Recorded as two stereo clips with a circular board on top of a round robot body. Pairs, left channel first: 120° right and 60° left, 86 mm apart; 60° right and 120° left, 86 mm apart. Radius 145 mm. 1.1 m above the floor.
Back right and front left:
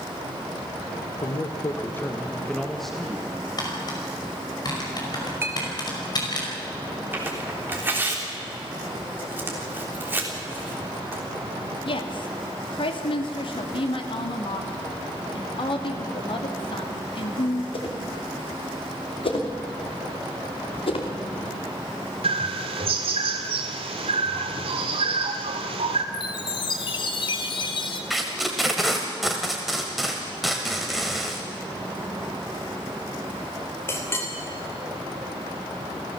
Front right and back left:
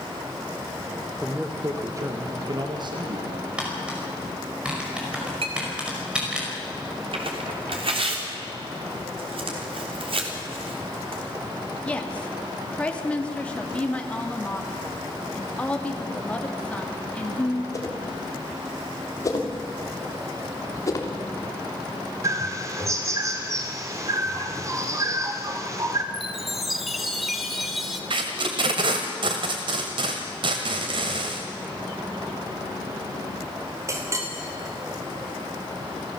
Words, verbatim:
Combien de fois que tu as une Yes, Christminster shall be my alma mater, and all be the beloved Son, in whom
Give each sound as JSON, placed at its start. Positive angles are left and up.
{"t": 1.2, "sound": "a man speaking", "azimuth_deg": -160, "distance_m": 1.1}
{"t": 3.6, "sound": "tapping", "azimuth_deg": -160, "distance_m": 5.5}
{"t": 5.4, "sound": "a clink", "azimuth_deg": 125, "distance_m": 2.0}
{"t": 7.1, "sound": "tearing paper", "azimuth_deg": 130, "distance_m": 3.5}
{"t": 11.8, "sound": "a woman speaking", "azimuth_deg": -135, "distance_m": 2.5}
{"t": 17.7, "sound": "a whoosh", "azimuth_deg": -115, "distance_m": 3.0}
{"t": 22.2, "sound": "a bird", "azimuth_deg": 65, "distance_m": 1.2}
{"t": 26.1, "sound": "a chime", "azimuth_deg": -150, "distance_m": 0.9}
{"t": 28.1, "sound": "tape being pulled", "azimuth_deg": 150, "distance_m": 1.3}
{"t": 33.9, "sound": "a clink", "azimuth_deg": 175, "distance_m": 3.0}